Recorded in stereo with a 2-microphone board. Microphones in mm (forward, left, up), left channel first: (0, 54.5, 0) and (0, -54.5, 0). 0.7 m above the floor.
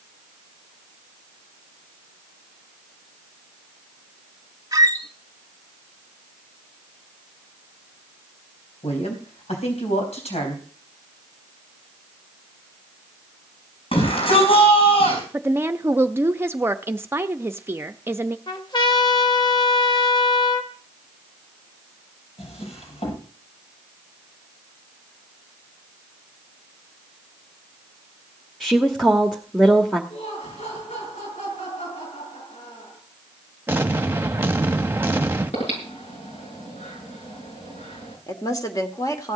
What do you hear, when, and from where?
4.7 s a squeak: 35° right (ahead or behind), 0.9 m
8.8 s a woman speaking: 80° left, 4 m
13.9 s a shout: 65° left (ahead or behind), 5 m
15.3 s a woman speaking: 25° right (ahead or behind), 0.6 m
18.5 s a trumpet: 45° left (ahead or behind), 1.7 m
22.4 s a drawer: 75° left (ahead or behind), 7 m
28.6 s a woman speaking: centre (ahead or behind), 1.3 m
30.1 s laughter: 85° left, 9.5 m
33.7 s an explosion: 20° right (ahead or behind), 1.1 m
35.5 s breathing: 85° left, 8 m
38.3 s a woman speaking: 30° left (ahead or behind), 1.8 m